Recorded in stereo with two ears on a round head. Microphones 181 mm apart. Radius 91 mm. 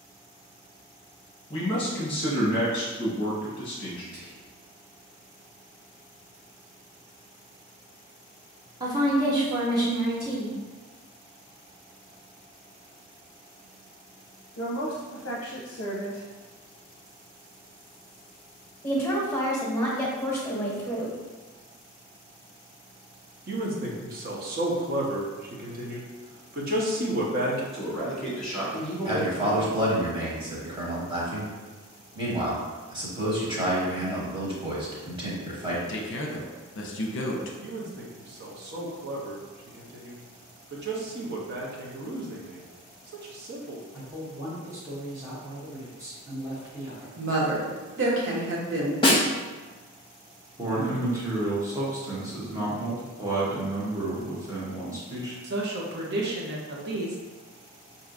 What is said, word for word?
We must consider next the work of distinction. A fine dish for a missionary tea. Your most affectionate servant. The internal fires have not yet forced their way through. Humans think themselves so clever, she continued, but just see what Vatican to eradicate the shocking evil. Have your father's blood in your veins, said the colonel, laughing. Meanwhile, I suppose you try your hand on the village boys to continue your fight. Take care of them, lest you goad. Humans think themselves so clever, she continued, but just see what bad kangaroos they make. Such a simple. I hope one of the stories out all the roots and left behind. Mother, there can have been. For an immaterial substance is not multiplied in number within one species. Social perdition at the least.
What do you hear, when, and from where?
1.5 s a man speaking: 25° left (ahead or behind), 1.2 m
4.1 s whispering: 50° right (ahead or behind), 1.9 m
8.8 s a woman speaking: 20° right (ahead or behind), 1.3 m
14.6 s a woman speaking: 65° left (ahead or behind), 0.6 m
18.8 s a woman speaking: 15° left (ahead or behind), 0.9 m
23.5 s a man speaking: 45° right (ahead or behind), 0.8 m
27.7 s a man speaking: centre (ahead or behind), 1.0 m
29.1 s a man speaking: 30° right (ahead or behind), 1.0 m
35.9 s a man speaking: 60° left (ahead or behind), 0.7 m
37.6 s a man speaking: 50° right (ahead or behind), 0.9 m
43.9 s a man speaking: 15° right (ahead or behind), 1.2 m
47.2 s a woman speaking: 60° right (ahead or behind), 1.0 m
49.0 s a snare drum: 25° left (ahead or behind), 0.8 m
50.6 s a man speaking: 15° right (ahead or behind), 1.1 m
55.4 s a woman speaking: 50° right (ahead or behind), 0.9 m